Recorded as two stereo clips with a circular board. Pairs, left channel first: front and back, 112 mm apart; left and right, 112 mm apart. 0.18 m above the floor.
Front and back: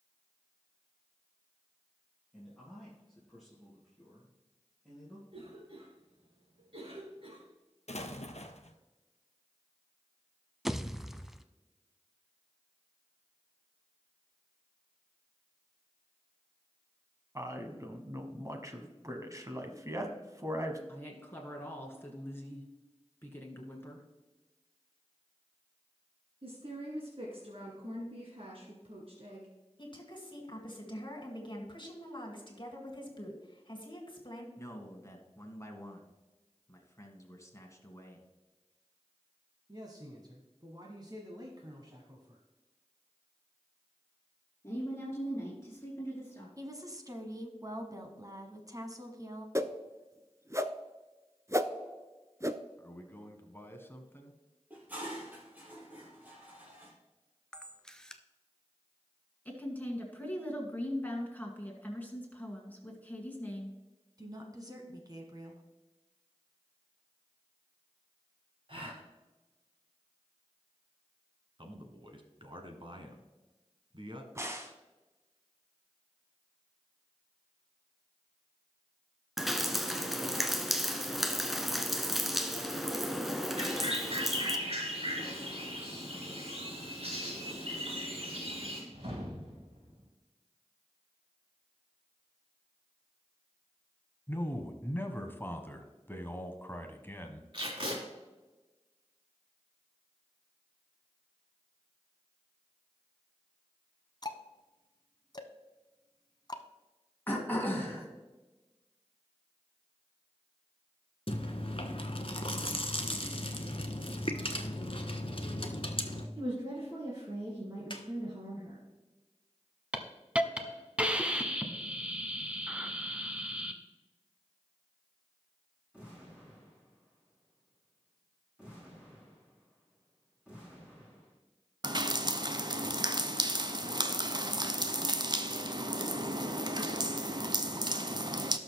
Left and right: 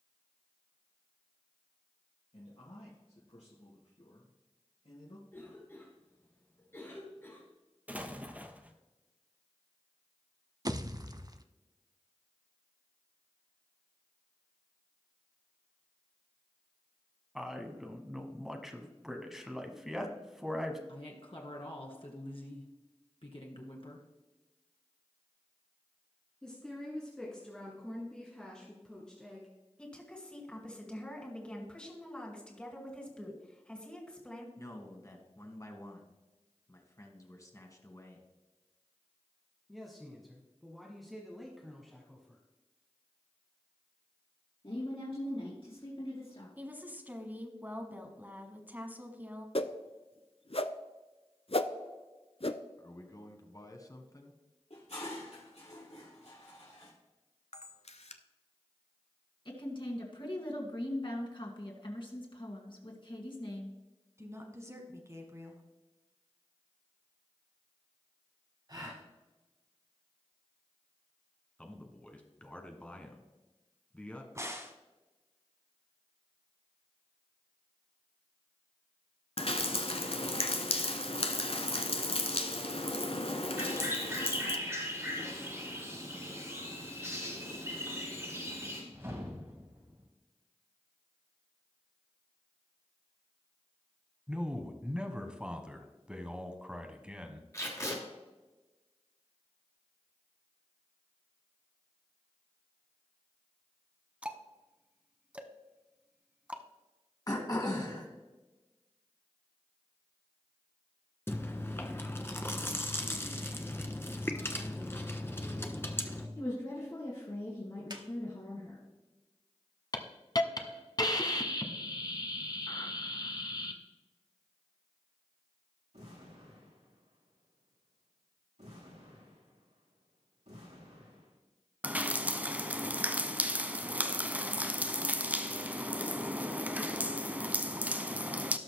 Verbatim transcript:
"And I," said Percival the pure, and they looked at him. "I don't know much of British life yet, for I've—" "I ain't clever at all," said Lizzie, beginning to whimper. His theory was fixed around corned beef hash with poached egg. He took a seat opposite to her and began pushing the logs together with his boot, as he explained, "Know that one by one, my friends were snatched away." "Yes," he answered, "but why do you say the late Colonel Shackelford?" Then he went out in the night to sleep under the stars. He was a sturdy, well-built lad with tasseled yellow... "Are we going to buy something?" It contained a pretty little green-bound copy of Emerson's poems with Katie's name. "Do not desert me, Gabriel." Some of the boys darted by him. The other... "No, never, Father," they all cried again. He was dreadfully afraid he might return to harm her.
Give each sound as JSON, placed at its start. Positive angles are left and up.
{"t": 2.3, "sound": "a man speaking", "azimuth_deg": 95, "distance_m": 3.5}
{"t": 5.3, "sound": "a cough", "azimuth_deg": 155, "distance_m": 2.5}
{"t": 7.9, "sound": "an explosion", "azimuth_deg": -15, "distance_m": 0.9}
{"t": 10.7, "sound": "a pop", "azimuth_deg": -95, "distance_m": 0.5}
{"t": 17.4, "sound": "a man speaking", "azimuth_deg": -175, "distance_m": 1.2}
{"t": 20.9, "sound": "a woman speaking", "azimuth_deg": 70, "distance_m": 2.0}
{"t": 26.4, "sound": "a woman speaking", "azimuth_deg": 170, "distance_m": 1.8}
{"t": 29.8, "sound": "a woman speaking", "azimuth_deg": 15, "distance_m": 2.0}
{"t": 34.6, "sound": "a man speaking", "azimuth_deg": 50, "distance_m": 1.7}
{"t": 39.7, "sound": "a man speaking", "azimuth_deg": 180, "distance_m": 1.2}
{"t": 44.6, "sound": "a woman speaking", "azimuth_deg": 60, "distance_m": 3.0}
{"t": 46.6, "sound": "a woman speaking", "azimuth_deg": -155, "distance_m": 1.3}
{"t": 49.5, "sound": "a whoosh", "azimuth_deg": 115, "distance_m": 0.5}
{"t": 52.8, "sound": "a man speaking", "azimuth_deg": 60, "distance_m": 1.3}
{"t": 54.7, "sound": "dishes clattering", "azimuth_deg": 105, "distance_m": 4.0}
{"t": 57.5, "sound": "a camera shutter", "azimuth_deg": 85, "distance_m": 0.7}
{"t": 59.5, "sound": "a woman speaking", "azimuth_deg": 70, "distance_m": 2.5}
{"t": 64.2, "sound": "a woman speaking", "azimuth_deg": -140, "distance_m": 1.7}
{"t": 68.7, "sound": "a gasp", "azimuth_deg": -140, "distance_m": 2.0}
{"t": 71.6, "sound": "a man speaking", "azimuth_deg": 165, "distance_m": 1.4}
{"t": 74.3, "sound": "a crack", "azimuth_deg": -135, "distance_m": 1.1}
{"t": 79.4, "sound": "dripping", "azimuth_deg": 90, "distance_m": 1.0}
{"t": 83.6, "sound": "a bird", "azimuth_deg": -155, "distance_m": 5.0}
{"t": 88.9, "sound": "a whoosh", "azimuth_deg": -155, "distance_m": 5.0}
{"t": 94.3, "sound": "a man speaking", "azimuth_deg": -25, "distance_m": 1.0}
{"t": 97.5, "sound": "tape being pulled", "azimuth_deg": 145, "distance_m": 3.5}
{"t": 104.2, "sound": "ticking", "azimuth_deg": -15, "distance_m": 0.8}
{"t": 107.3, "sound": "throat clearing", "azimuth_deg": 65, "distance_m": 2.0}
{"t": 111.3, "sound": "chewing", "azimuth_deg": 25, "distance_m": 1.0}
{"t": 116.4, "sound": "a woman speaking", "azimuth_deg": 135, "distance_m": 2.5}
{"t": 117.9, "sound": "a squeak", "azimuth_deg": -40, "distance_m": 1.0}
{"t": 119.9, "sound": "a hiss", "azimuth_deg": 105, "distance_m": 1.0}
{"t": 125.9, "sound": "an explosion", "azimuth_deg": -100, "distance_m": 4.5}
{"t": 131.8, "sound": "dripping", "azimuth_deg": -160, "distance_m": 0.7}